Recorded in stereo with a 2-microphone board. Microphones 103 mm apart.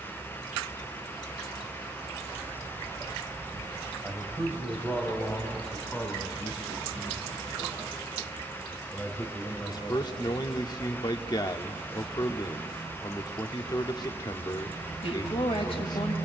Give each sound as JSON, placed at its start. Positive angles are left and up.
{"t": 4.0, "sound": "a man speaking", "side_deg": 0, "distance_m": 2.5}
{"t": 9.5, "sound": "a man speaking", "side_deg": 45, "distance_m": 1.1}
{"t": 15.0, "sound": "a woman speaking", "side_deg": 60, "distance_m": 3.0}